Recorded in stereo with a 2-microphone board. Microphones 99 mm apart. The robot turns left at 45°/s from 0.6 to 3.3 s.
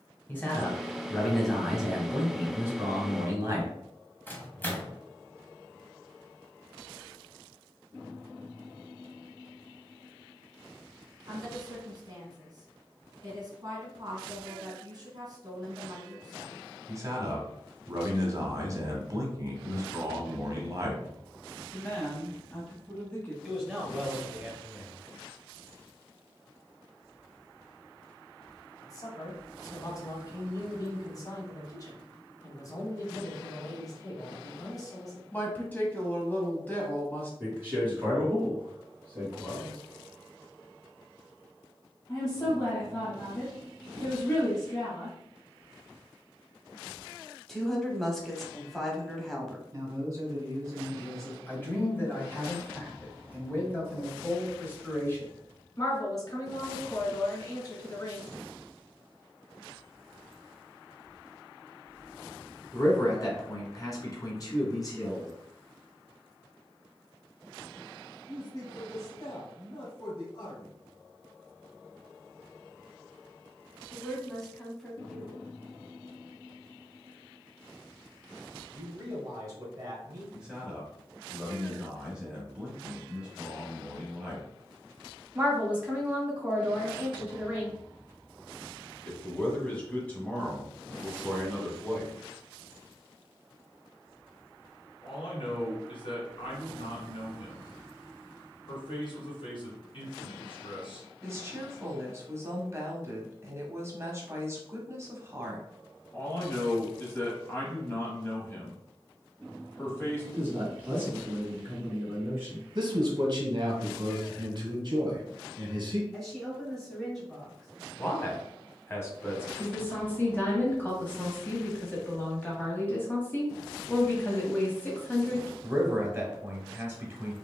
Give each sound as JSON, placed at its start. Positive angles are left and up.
{"t": 0.3, "sound": "a man speaking", "side_deg": 20, "distance_m": 1.3}
{"t": 4.3, "sound": "a microwave", "side_deg": 20, "distance_m": 0.8}
{"t": 11.3, "sound": "a woman speaking", "side_deg": -40, "distance_m": 1.9}
{"t": 16.9, "sound": "a man speaking", "side_deg": -30, "distance_m": 1.1}
{"t": 21.7, "sound": "a woman speaking", "side_deg": 15, "distance_m": 1.2}
{"t": 23.4, "sound": "a man speaking", "side_deg": 0, "distance_m": 1.2}
{"t": 28.8, "sound": "a man speaking", "side_deg": 35, "distance_m": 1.4}
{"t": 35.3, "sound": "a woman speaking", "side_deg": 20, "distance_m": 1.3}
{"t": 37.4, "sound": "a man speaking", "side_deg": -20, "distance_m": 1.9}
{"t": 42.1, "sound": "a woman speaking", "side_deg": 30, "distance_m": 1.6}
{"t": 47.5, "sound": "a woman speaking", "side_deg": 0, "distance_m": 0.9}
{"t": 49.7, "sound": "a man speaking", "side_deg": -30, "distance_m": 1.6}
{"t": 51.5, "sound": "a man speaking", "side_deg": 25, "distance_m": 1.4}
{"t": 55.8, "sound": "a woman speaking", "side_deg": 35, "distance_m": 1.8}
{"t": 62.7, "sound": "a man speaking", "side_deg": 35, "distance_m": 1.5}
{"t": 68.3, "sound": "a man speaking", "side_deg": 30, "distance_m": 2.0}
{"t": 73.9, "sound": "a woman speaking", "side_deg": 5, "distance_m": 1.3}
{"t": 78.7, "sound": "a man speaking", "side_deg": -30, "distance_m": 1.5}
{"t": 80.3, "sound": "a man speaking", "side_deg": -10, "distance_m": 1.0}
{"t": 85.3, "sound": "a woman speaking", "side_deg": -15, "distance_m": 1.8}
{"t": 89.0, "sound": "a man speaking", "side_deg": 15, "distance_m": 1.4}
{"t": 95.0, "sound": "a man speaking", "side_deg": 60, "distance_m": 1.8}
{"t": 101.2, "sound": "a woman speaking", "side_deg": -25, "distance_m": 1.1}
{"t": 106.1, "sound": "a man speaking", "side_deg": 20, "distance_m": 1.2}
{"t": 110.3, "sound": "a man speaking", "side_deg": -20, "distance_m": 2.0}
{"t": 112.8, "sound": "a man speaking", "side_deg": -50, "distance_m": 1.5}
{"t": 116.1, "sound": "a woman speaking", "side_deg": 0, "distance_m": 1.8}
{"t": 118.0, "sound": "a man speaking", "side_deg": 25, "distance_m": 1.1}
{"t": 119.6, "sound": "a woman speaking", "side_deg": 20, "distance_m": 1.3}
{"t": 125.6, "sound": "a man speaking", "side_deg": -15, "distance_m": 1.0}